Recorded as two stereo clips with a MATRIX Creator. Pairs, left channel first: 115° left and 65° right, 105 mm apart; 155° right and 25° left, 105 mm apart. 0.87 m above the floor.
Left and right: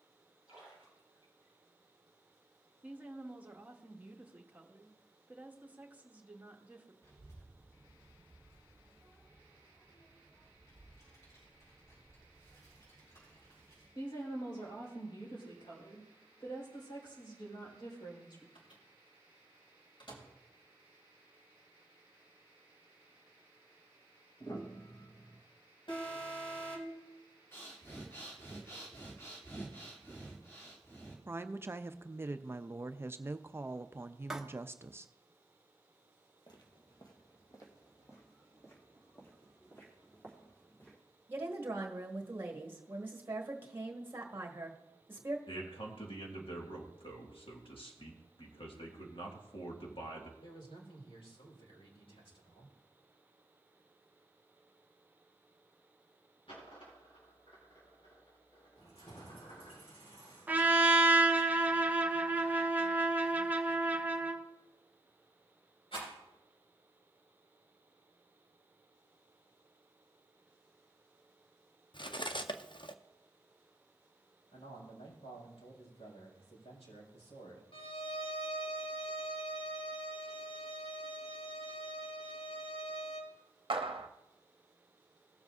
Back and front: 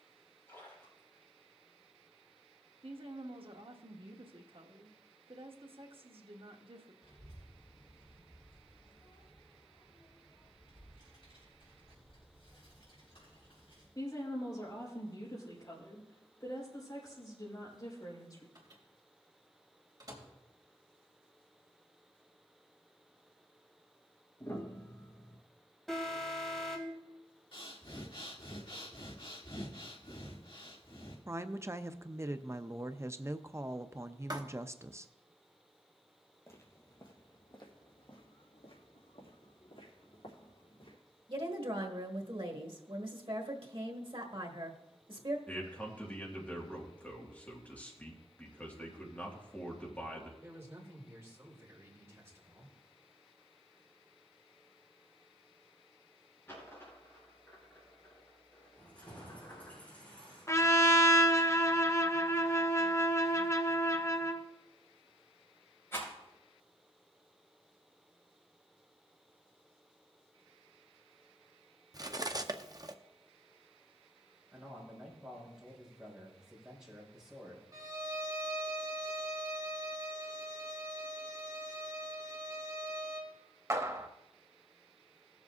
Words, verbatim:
These animals are often beautifully colored, but as the sexes do not differ. These animals are often beautifully colored, but as the sexes do not differ in its crime which I have committed, my lord, has no call upon human justice. Yet in the drawing room with the ladies, where Missus Fairford came and sat by her, the spirit... They had come to the end of their rope, though, so to speak, because they could not afford to buy the... There was nothing here so very detestable. Anon, the night Roland told his brother his adventure of the sword.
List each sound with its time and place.
0.5 s a splash: 135° left, 5 m
2.8 s a woman speaking: 5° left, 1.1 m
7.0 s a child speaking: 170° left, 4.5 m
13.9 s a woman speaking: 155° left, 4 m
18.6 s a microwave: 75° left, 3 m
24.4 s a piano: 150° left, 1.2 m
25.9 s an alarm: 115° left, 3 m
27.5 s breathing: 175° left, 2.5 m
31.3 s a woman speaking: 20° right, 0.5 m
34.3 s writing: 15° left, 1.0 m
36.5 s footsteps: 145° left, 1.5 m; by 41.0 s 175° right, 4.5 m
41.3 s a woman speaking: straight ahead, 1.4 m
45.5 s a man speaking: 130° left, 1.8 m
50.4 s a man speaking: 85° left, 3 m
56.5 s a dropped coin: 140° left, 4.5 m
58.8 s keys jangling: 125° left, 6.5 m
60.5 s a trumpet: 125° right, 0.6 m
65.9 s a rattle: 140° left, 5 m
71.9 s cutlery clinking: 75° left, 0.6 m
74.5 s a man speaking: 105° left, 5 m
77.7 s a violin: 80° left, 1.1 m
83.7 s a clap: 35° right, 0.8 m